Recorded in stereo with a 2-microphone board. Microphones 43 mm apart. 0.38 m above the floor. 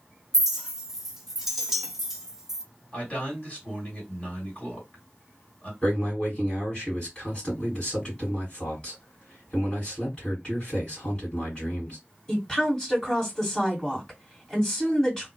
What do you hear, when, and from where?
0.3 s a clink: 10° right (ahead or behind), 0.5 m
2.9 s a man speaking: 35° left (ahead or behind), 1.8 m
5.8 s a man speaking: 20° left (ahead or behind), 1.9 m
12.3 s a woman speaking: 15° left (ahead or behind), 1.9 m